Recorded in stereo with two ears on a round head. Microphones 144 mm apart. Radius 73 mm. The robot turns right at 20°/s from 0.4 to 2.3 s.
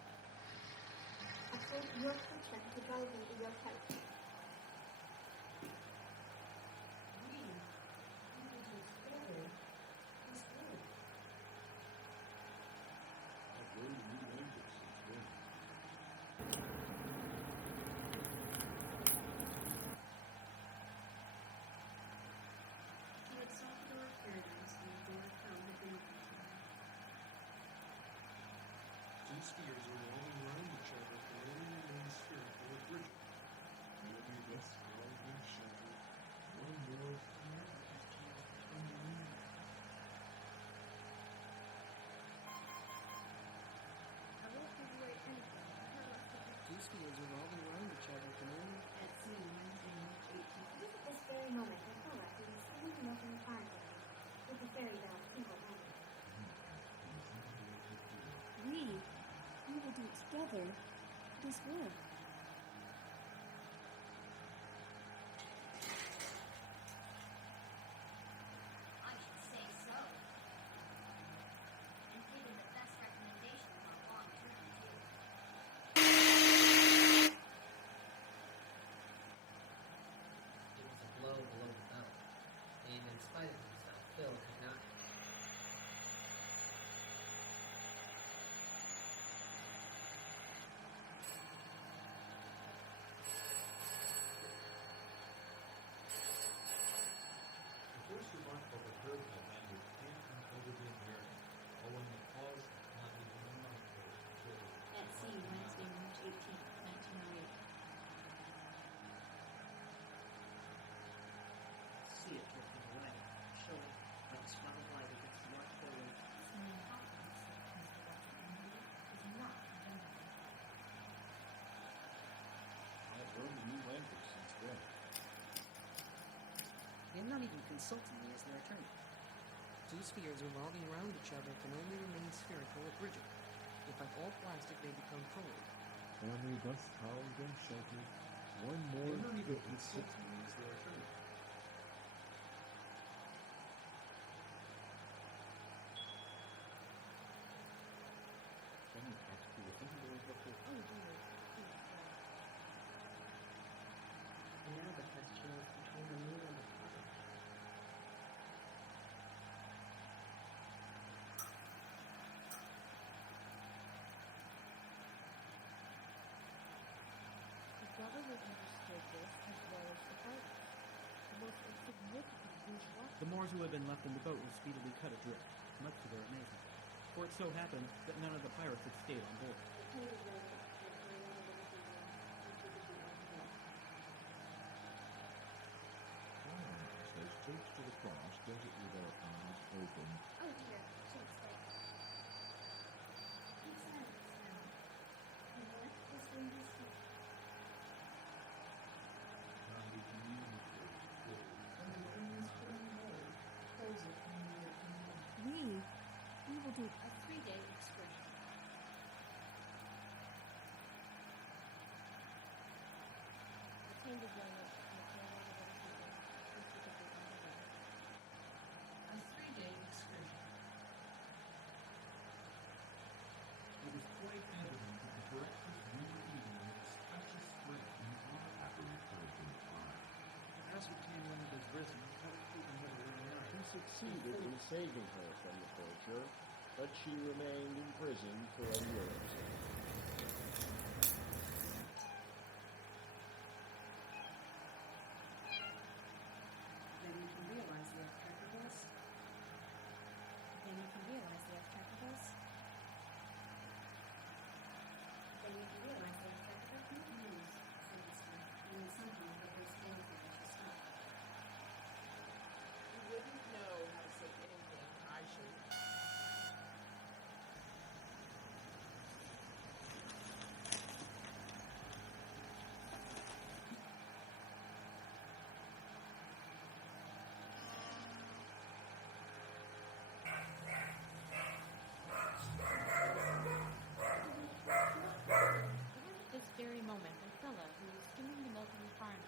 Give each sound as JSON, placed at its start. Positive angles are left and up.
{"t": 1.5, "sound": "a woman speaking", "side_deg": 10, "distance_m": 2.5}
{"t": 3.9, "sound": "footsteps", "side_deg": -60, "distance_m": 1.9}
{"t": 7.1, "sound": "a woman speaking", "side_deg": 65, "distance_m": 3.5}
{"t": 13.5, "sound": "a man speaking", "side_deg": -65, "distance_m": 1.8}
{"t": 16.4, "sound": "a crack", "side_deg": -10, "distance_m": 0.6}
{"t": 23.2, "sound": "a woman speaking", "side_deg": -70, "distance_m": 3.0}
{"t": 29.2, "sound": "a man speaking", "side_deg": -70, "distance_m": 1.7}
{"t": 34.0, "sound": "a man speaking", "side_deg": -40, "distance_m": 6.0}
{"t": 37.4, "sound": "a woman speaking", "side_deg": 80, "distance_m": 4.5}
{"t": 42.5, "sound": "an alarm clock", "side_deg": 10, "distance_m": 3.0}
{"t": 44.4, "sound": "a woman speaking", "side_deg": 60, "distance_m": 1.1}
{"t": 46.6, "sound": "a man speaking", "side_deg": 30, "distance_m": 0.9}
{"t": 48.9, "sound": "a woman speaking", "side_deg": -50, "distance_m": 7.0}
{"t": 50.7, "sound": "a woman speaking", "side_deg": 15, "distance_m": 3.0}
{"t": 56.2, "sound": "a man speaking", "side_deg": -75, "distance_m": 5.5}
{"t": 58.6, "sound": "a woman speaking", "side_deg": -40, "distance_m": 1.0}
{"t": 65.4, "sound": "cutlery clinking", "side_deg": -75, "distance_m": 4.0}
{"t": 69.0, "sound": "a woman speaking", "side_deg": 80, "distance_m": 4.5}
{"t": 76.0, "sound": "a drill", "side_deg": 65, "distance_m": 0.5}
{"t": 80.8, "sound": "a man speaking", "side_deg": -70, "distance_m": 3.5}
{"t": 85.0, "sound": "sawing", "side_deg": 5, "distance_m": 0.9}
{"t": 91.2, "sound": "a phone ringing", "side_deg": -55, "distance_m": 7.5}
{"t": 97.9, "sound": "a man speaking", "side_deg": -5, "distance_m": 3.0}
{"t": 102.9, "sound": "a man speaking", "side_deg": -30, "distance_m": 4.0}
{"t": 104.9, "sound": "a woman speaking", "side_deg": -30, "distance_m": 2.5}
{"t": 111.9, "sound": "a man speaking", "side_deg": 55, "distance_m": 4.5}
{"t": 116.4, "sound": "a woman speaking", "side_deg": 60, "distance_m": 3.5}
{"t": 123.1, "sound": "a man speaking", "side_deg": -30, "distance_m": 1.2}
{"t": 125.0, "sound": "scissors", "side_deg": 85, "distance_m": 1.8}
{"t": 127.1, "sound": "a man speaking", "side_deg": -60, "distance_m": 1.1}
{"t": 129.9, "sound": "a man speaking", "side_deg": 0, "distance_m": 0.8}
{"t": 136.2, "sound": "a man speaking", "side_deg": -15, "distance_m": 0.7}
{"t": 139.0, "sound": "a man speaking", "side_deg": -55, "distance_m": 6.5}
{"t": 145.9, "sound": "a chime", "side_deg": -75, "distance_m": 8.5}
{"t": 148.9, "sound": "a man speaking", "side_deg": 10, "distance_m": 1.3}
{"t": 150.7, "sound": "a woman speaking", "side_deg": -50, "distance_m": 1.0}
{"t": 154.6, "sound": "a woman speaking", "side_deg": -10, "distance_m": 3.0}
{"t": 161.4, "sound": "breaking glass", "side_deg": -55, "distance_m": 8.0}
{"t": 167.8, "sound": "a woman speaking", "side_deg": 30, "distance_m": 0.9}
{"t": 173.2, "sound": "a man speaking", "side_deg": -40, "distance_m": 0.6}
{"t": 179.8, "sound": "a woman speaking", "side_deg": -15, "distance_m": 2.5}
{"t": 186.4, "sound": "a man speaking", "side_deg": -40, "distance_m": 0.7}
{"t": 190.4, "sound": "a woman speaking", "side_deg": -55, "distance_m": 1.5}
{"t": 191.7, "sound": "an alarm clock", "side_deg": -55, "distance_m": 7.0}
{"t": 193.6, "sound": "a woman speaking", "side_deg": -35, "distance_m": 5.0}
{"t": 199.6, "sound": "a man speaking", "side_deg": -65, "distance_m": 2.0}
{"t": 201.8, "sound": "a woman speaking", "side_deg": -25, "distance_m": 5.0}
{"t": 205.4, "sound": "a woman speaking", "side_deg": -15, "distance_m": 0.6}
{"t": 207.0, "sound": "a woman speaking", "side_deg": 65, "distance_m": 1.8}
{"t": 213.9, "sound": "a woman speaking", "side_deg": 45, "distance_m": 0.6}
{"t": 219.1, "sound": "a woman speaking", "side_deg": -70, "distance_m": 6.5}
{"t": 223.8, "sound": "a man speaking", "side_deg": -75, "distance_m": 7.5}
{"t": 228.6, "sound": "a man speaking", "side_deg": -45, "distance_m": 1.8}
{"t": 230.6, "sound": "a man speaking", "side_deg": 65, "distance_m": 1.5}
{"t": 233.5, "sound": "a man speaking", "side_deg": 30, "distance_m": 0.7}
{"t": 238.6, "sound": "a crack", "side_deg": -70, "distance_m": 2.5}
{"t": 242.0, "sound": "a cat meowing", "side_deg": 55, "distance_m": 0.8}
{"t": 246.9, "sound": "a woman speaking", "side_deg": 55, "distance_m": 1.6}
{"t": 250.5, "sound": "a woman speaking", "side_deg": -35, "distance_m": 1.0}
{"t": 255.3, "sound": "a woman speaking", "side_deg": 65, "distance_m": 3.5}
{"t": 256.9, "sound": "a woman speaking", "side_deg": -50, "distance_m": 9.0}
{"t": 262.9, "sound": "a woman speaking", "side_deg": 0, "distance_m": 2.0}
{"t": 265.7, "sound": "an alarm", "side_deg": -60, "distance_m": 1.0}
{"t": 267.6, "sound": "crumpling", "side_deg": 40, "distance_m": 1.9}
{"t": 273.7, "sound": "a snare drum", "side_deg": 70, "distance_m": 1.4}
{"t": 277.5, "sound": "a blender", "side_deg": 55, "distance_m": 5.0}
{"t": 280.2, "sound": "a dog barking", "side_deg": -30, "distance_m": 5.0}
{"t": 285.9, "sound": "a woman speaking", "side_deg": 5, "distance_m": 1.3}